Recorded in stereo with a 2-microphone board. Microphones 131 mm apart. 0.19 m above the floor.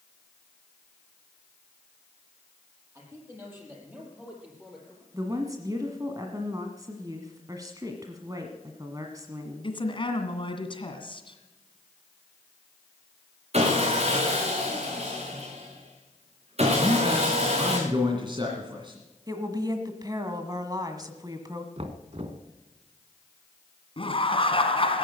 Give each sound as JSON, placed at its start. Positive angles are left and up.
{"t": 3.0, "sound": "a man speaking", "side_deg": -20, "distance_m": 6.5}
{"t": 5.1, "sound": "a woman speaking", "side_deg": -30, "distance_m": 1.3}
{"t": 9.6, "sound": "a woman speaking", "side_deg": 40, "distance_m": 2.0}
{"t": 13.5, "sound": "sawing", "side_deg": -55, "distance_m": 3.5}
{"t": 16.8, "sound": "a man speaking", "side_deg": -35, "distance_m": 2.0}
{"t": 19.3, "sound": "a woman speaking", "side_deg": -30, "distance_m": 1.6}
{"t": 21.8, "sound": "knocking", "side_deg": -50, "distance_m": 1.1}
{"t": 24.0, "sound": "laughter", "side_deg": 45, "distance_m": 2.0}